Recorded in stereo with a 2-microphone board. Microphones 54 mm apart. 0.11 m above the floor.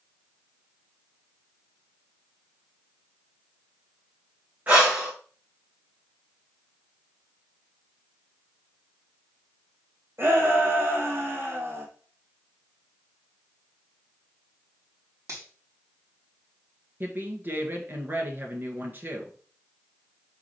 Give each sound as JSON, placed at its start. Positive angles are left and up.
{"t": 4.7, "sound": "breathing", "side_deg": -30, "distance_m": 3.5}
{"t": 10.2, "sound": "a shout", "side_deg": -50, "distance_m": 3.0}
{"t": 15.3, "sound": "a finger snap", "side_deg": -70, "distance_m": 5.0}
{"t": 17.0, "sound": "a woman speaking", "side_deg": -40, "distance_m": 1.8}